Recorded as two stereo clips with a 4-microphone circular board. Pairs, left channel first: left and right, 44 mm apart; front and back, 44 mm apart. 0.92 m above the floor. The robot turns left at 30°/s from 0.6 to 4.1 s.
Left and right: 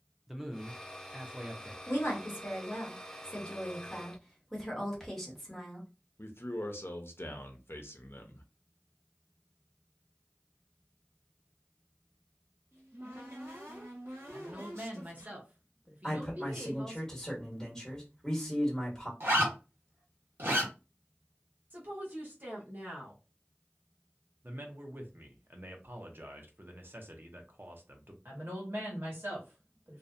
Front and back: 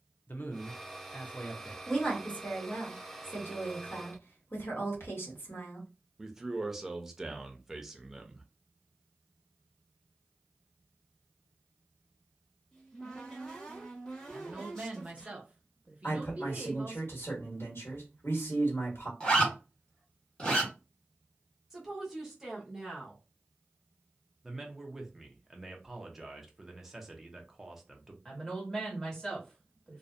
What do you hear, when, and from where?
0.3 s a man speaking: straight ahead, 0.5 m; by 1.8 s 35° right, 0.5 m
1.9 s a woman speaking: 75° left, 1.1 m; by 5.9 s 5° left, 1.1 m
6.2 s a man speaking: 100° left, 0.5 m
12.7 s a cupboard door: 75° right, 1.1 m
14.3 s a woman speaking: 130° right, 0.8 m
16.0 s a man speaking: 15° left, 1.2 m
19.2 s a zipper: 65° right, 1.4 m
21.7 s a woman speaking: 100° right, 0.9 m
24.4 s a man speaking: 100° right, 0.5 m
28.2 s a woman speaking: 80° right, 1.5 m